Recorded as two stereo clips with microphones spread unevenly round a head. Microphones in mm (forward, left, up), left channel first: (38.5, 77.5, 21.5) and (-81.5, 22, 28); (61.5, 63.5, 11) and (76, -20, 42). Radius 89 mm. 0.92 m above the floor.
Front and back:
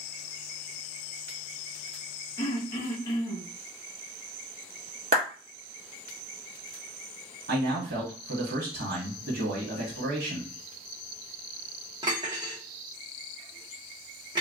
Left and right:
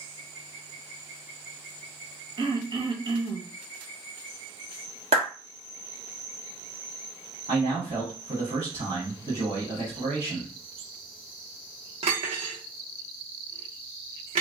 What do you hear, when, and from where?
2.4 s throat clearing: 40° right, 1.0 m
5.1 s a clap: 115° right, 1.5 m
7.5 s a man speaking: 135° right, 1.5 m
12.0 s cutlery clinking: 85° right, 1.0 m